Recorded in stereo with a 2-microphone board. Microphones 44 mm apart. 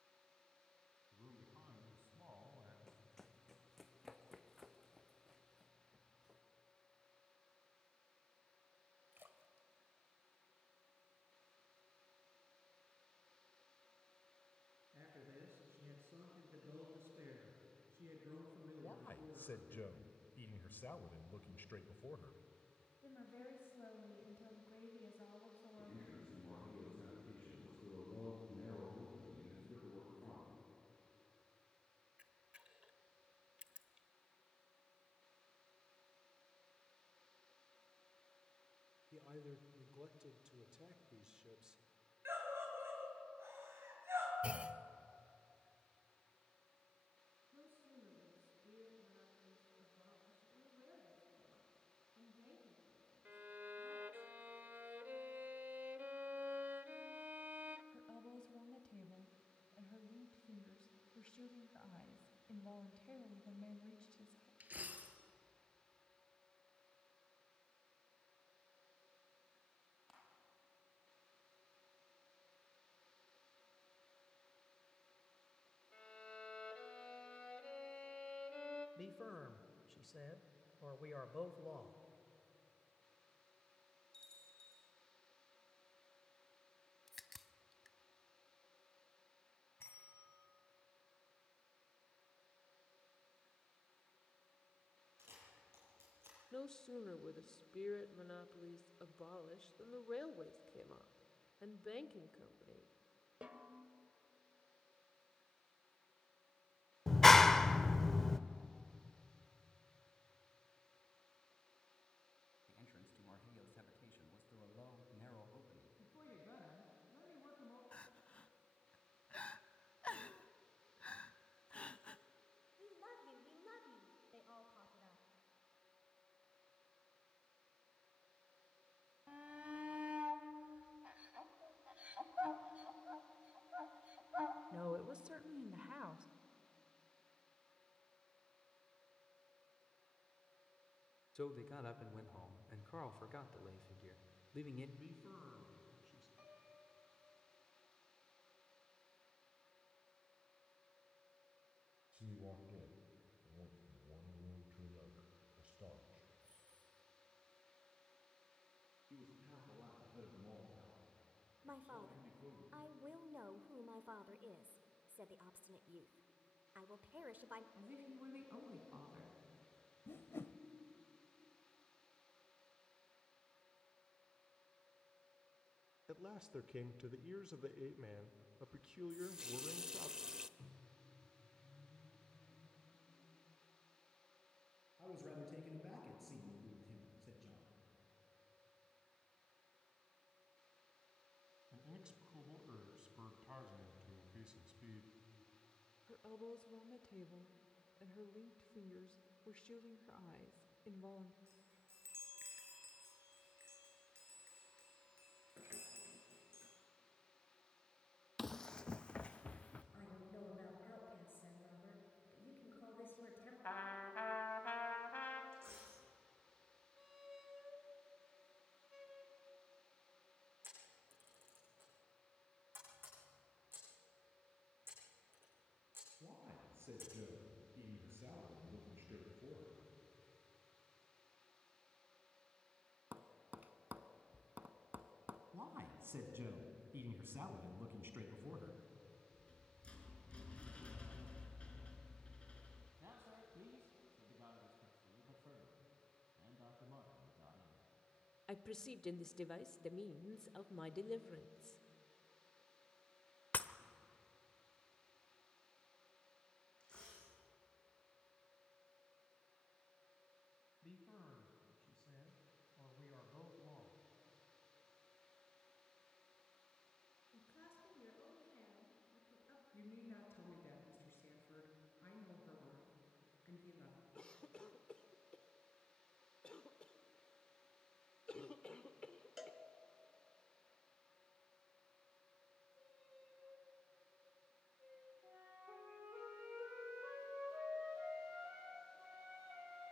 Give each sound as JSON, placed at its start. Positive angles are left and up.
{"t": 1.1, "sound": "a man speaking", "side_deg": -55, "distance_m": 4.5}
{"t": 2.9, "sound": "running footsteps", "side_deg": 15, "distance_m": 1.5}
{"t": 9.1, "sound": "a splash", "side_deg": -55, "distance_m": 2.0}
{"t": 14.9, "sound": "a man speaking", "side_deg": -70, "distance_m": 5.5}
{"t": 18.8, "sound": "a man speaking", "side_deg": 50, "distance_m": 1.6}
{"t": 23.0, "sound": "a woman speaking", "side_deg": 65, "distance_m": 3.0}
{"t": 25.8, "sound": "a man speaking", "side_deg": 45, "distance_m": 8.0}
{"t": 32.2, "sound": "a camera shutter", "side_deg": -25, "distance_m": 1.0}
{"t": 39.1, "sound": "a man speaking", "side_deg": -20, "distance_m": 1.4}
{"t": 42.2, "sound": "a scream", "side_deg": -75, "distance_m": 7.0}
{"t": 44.4, "sound": "a clunk", "side_deg": -30, "distance_m": 0.7}
{"t": 47.5, "sound": "a woman speaking", "side_deg": -55, "distance_m": 4.0}
{"t": 53.2, "sound": "a violin", "side_deg": -45, "distance_m": 1.1}
{"t": 57.9, "sound": "a woman speaking", "side_deg": 25, "distance_m": 2.0}
{"t": 64.6, "sound": "a dropped coin", "side_deg": -40, "distance_m": 2.0}
{"t": 70.1, "sound": "crushing", "side_deg": 10, "distance_m": 9.0}
{"t": 75.9, "sound": "a violin", "side_deg": 25, "distance_m": 2.5}
{"t": 79.0, "sound": "a man speaking", "side_deg": 5, "distance_m": 1.3}
{"t": 84.1, "sound": "a bell", "side_deg": 20, "distance_m": 5.5}
{"t": 87.1, "sound": "a crack", "side_deg": 0, "distance_m": 0.7}
{"t": 89.8, "sound": "a bell", "side_deg": 70, "distance_m": 3.5}
{"t": 95.2, "sound": "a camera shutter", "side_deg": -75, "distance_m": 10.0}
{"t": 96.5, "sound": "a woman speaking", "side_deg": 15, "distance_m": 0.9}
{"t": 103.4, "sound": "a snare drum", "side_deg": -30, "distance_m": 1.7}
{"t": 107.1, "sound": "a clap", "side_deg": 10, "distance_m": 0.8}
{"t": 112.7, "sound": "a man speaking", "side_deg": 55, "distance_m": 2.0}
{"t": 116.0, "sound": "a woman speaking", "side_deg": 75, "distance_m": 3.0}
{"t": 117.9, "sound": "crying", "side_deg": 30, "distance_m": 0.6}
{"t": 122.8, "sound": "a woman speaking", "side_deg": 5, "distance_m": 1.6}
{"t": 129.3, "sound": "a shout", "side_deg": -30, "distance_m": 2.5}
{"t": 134.7, "sound": "a woman speaking", "side_deg": -25, "distance_m": 1.1}
{"t": 141.3, "sound": "a man speaking", "side_deg": 20, "distance_m": 1.3}
{"t": 145.0, "sound": "a man speaking", "side_deg": -5, "distance_m": 5.0}
{"t": 146.4, "sound": "a piano", "side_deg": -35, "distance_m": 3.0}
{"t": 152.1, "sound": "a man speaking", "side_deg": -30, "distance_m": 2.0}
{"t": 156.4, "sound": "keys jangling", "side_deg": -30, "distance_m": 9.5}
{"t": 159.1, "sound": "a man speaking", "side_deg": -20, "distance_m": 7.5}
{"t": 161.6, "sound": "a woman speaking", "side_deg": -40, "distance_m": 1.1}
{"t": 167.8, "sound": "a woman speaking", "side_deg": -45, "distance_m": 4.5}
{"t": 170.1, "sound": "a whoosh", "side_deg": 65, "distance_m": 0.9}
{"t": 176.1, "sound": "a man speaking", "side_deg": -20, "distance_m": 0.8}
{"t": 179.1, "sound": "a running tap", "side_deg": -15, "distance_m": 0.8}
{"t": 180.6, "sound": "a microwave", "side_deg": 60, "distance_m": 3.5}
{"t": 185.0, "sound": "a man speaking", "side_deg": 0, "distance_m": 7.0}
{"t": 191.7, "sound": "a man speaking", "side_deg": -20, "distance_m": 3.0}
{"t": 196.1, "sound": "a woman speaking", "side_deg": 25, "distance_m": 1.0}
{"t": 201.5, "sound": "a chime", "side_deg": -75, "distance_m": 3.5}
{"t": 208.4, "sound": "running footsteps", "side_deg": 5, "distance_m": 0.6}
{"t": 209.9, "sound": "a woman speaking", "side_deg": 55, "distance_m": 7.0}
{"t": 213.6, "sound": "a trumpet", "side_deg": 45, "distance_m": 2.5}
{"t": 215.5, "sound": "a dropped coin", "side_deg": -75, "distance_m": 8.5}
{"t": 217.0, "sound": "a squeak", "side_deg": -10, "distance_m": 2.0}
{"t": 220.6, "sound": "a camera shutter", "side_deg": -60, "distance_m": 8.0}
{"t": 226.2, "sound": "a man speaking", "side_deg": -70, "distance_m": 6.0}
{"t": 233.1, "sound": "tapping", "side_deg": -45, "distance_m": 1.2}
{"t": 235.5, "sound": "a man speaking", "side_deg": -65, "distance_m": 3.5}
{"t": 239.3, "sound": "a rattle", "side_deg": 30, "distance_m": 3.5}
{"t": 243.0, "sound": "a man speaking", "side_deg": -70, "distance_m": 2.5}
{"t": 248.5, "sound": "a woman speaking", "side_deg": 15, "distance_m": 1.0}
{"t": 253.5, "sound": "breaking glass", "side_deg": 40, "distance_m": 0.9}
{"t": 256.8, "sound": "a dropped coin", "side_deg": 25, "distance_m": 9.5}
{"t": 260.8, "sound": "a man speaking", "side_deg": 20, "distance_m": 2.5}
{"t": 267.3, "sound": "a woman speaking", "side_deg": 65, "distance_m": 6.5}
{"t": 269.7, "sound": "a woman speaking", "side_deg": 65, "distance_m": 6.0}
{"t": 274.1, "sound": "a cough", "side_deg": 25, "distance_m": 1.1}
{"t": 279.4, "sound": "a cowbell", "side_deg": -10, "distance_m": 1.9}
{"t": 282.8, "sound": "a squeak", "side_deg": 15, "distance_m": 5.0}
{"t": 285.2, "sound": "a flute", "side_deg": -60, "distance_m": 8.0}